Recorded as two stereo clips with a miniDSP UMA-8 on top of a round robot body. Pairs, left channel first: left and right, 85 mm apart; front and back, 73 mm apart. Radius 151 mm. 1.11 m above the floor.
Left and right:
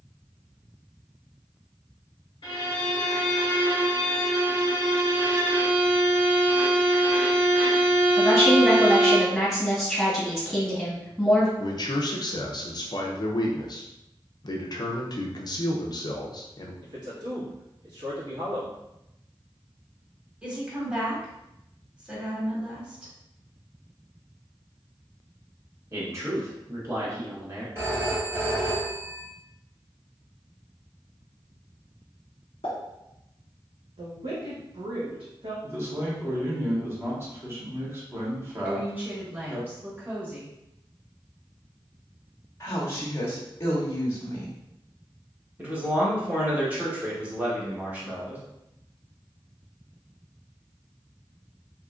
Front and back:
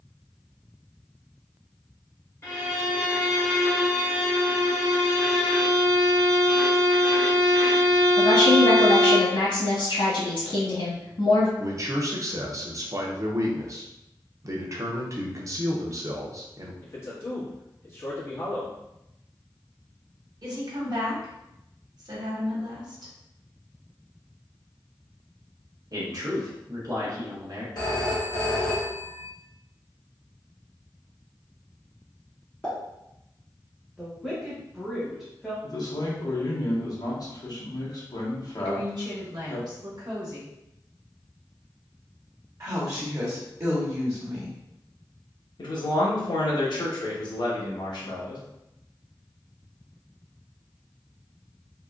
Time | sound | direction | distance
2.4 | a violin | 60° left | 0.7 m
8.2 | a woman speaking | 5° left | 1.4 m
11.6 | a man speaking | 130° left | 0.6 m
16.8 | a man speaking | 55° right | 1.9 m
20.4 | a woman speaking | 165° right | 1.6 m
25.9 | a man speaking | 140° right | 1.3 m
27.8 | a phone ringing | 30° right | 1.9 m
32.6 | a pop | 75° left | 0.9 m
34.0 | a woman speaking | 90° right | 1.0 m
35.6 | a man speaking | 30° right | 1.5 m
38.6 | a woman speaking | 155° right | 1.6 m
42.6 | a woman speaking | 145° left | 1.1 m
45.6 | a man speaking | 15° right | 1.1 m